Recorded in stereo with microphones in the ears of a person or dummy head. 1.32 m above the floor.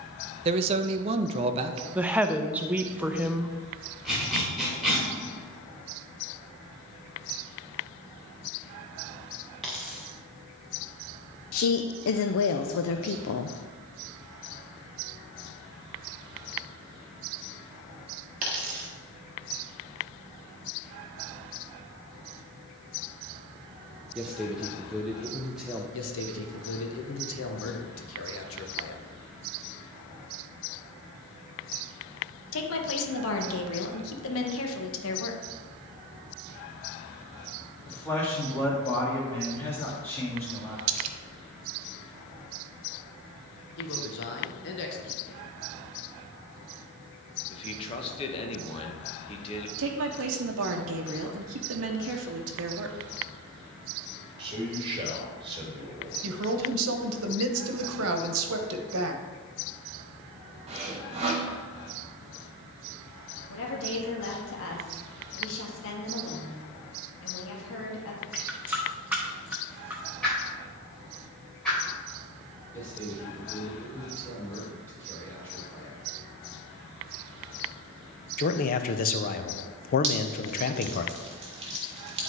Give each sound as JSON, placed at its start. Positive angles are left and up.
{"t": 0.5, "sound": "a man speaking", "side_deg": -30, "distance_m": 0.6}
{"t": 1.9, "sound": "a woman speaking", "side_deg": -5, "distance_m": 0.6}
{"t": 4.0, "sound": "a zipper", "side_deg": 0, "distance_m": 2.5}
{"t": 9.6, "sound": "a dropped coin", "side_deg": 0, "distance_m": 0.6}
{"t": 11.5, "sound": "a woman speaking", "side_deg": 75, "distance_m": 0.5}
{"t": 18.4, "sound": "a dropped coin", "side_deg": -40, "distance_m": 0.9}
{"t": 24.1, "sound": "a man speaking", "side_deg": -5, "distance_m": 0.6}
{"t": 25.9, "sound": "a man speaking", "side_deg": 75, "distance_m": 1.4}
{"t": 32.5, "sound": "a woman speaking", "side_deg": 75, "distance_m": 1.3}
{"t": 37.9, "sound": "a man speaking", "side_deg": 10, "distance_m": 1.6}
{"t": 40.9, "sound": "a splash", "side_deg": -80, "distance_m": 0.7}
{"t": 43.8, "sound": "a man speaking", "side_deg": 60, "distance_m": 1.3}
{"t": 47.5, "sound": "a man speaking", "side_deg": 30, "distance_m": 1.0}
{"t": 49.8, "sound": "a woman speaking", "side_deg": -70, "distance_m": 0.8}
{"t": 54.4, "sound": "a man speaking", "side_deg": -30, "distance_m": 2.5}
{"t": 56.2, "sound": "a woman speaking", "side_deg": -75, "distance_m": 1.2}
{"t": 60.7, "sound": "sawing", "side_deg": -30, "distance_m": 1.4}
{"t": 63.5, "sound": "a woman speaking", "side_deg": 70, "distance_m": 2.0}
{"t": 68.3, "sound": "a running tap", "side_deg": -5, "distance_m": 1.2}
{"t": 70.2, "sound": "a whoosh", "side_deg": 5, "distance_m": 3.5}
{"t": 72.7, "sound": "a man speaking", "side_deg": 15, "distance_m": 3.5}
{"t": 78.4, "sound": "a man speaking", "side_deg": 50, "distance_m": 0.7}
{"t": 80.0, "sound": "dripping", "side_deg": -30, "distance_m": 1.1}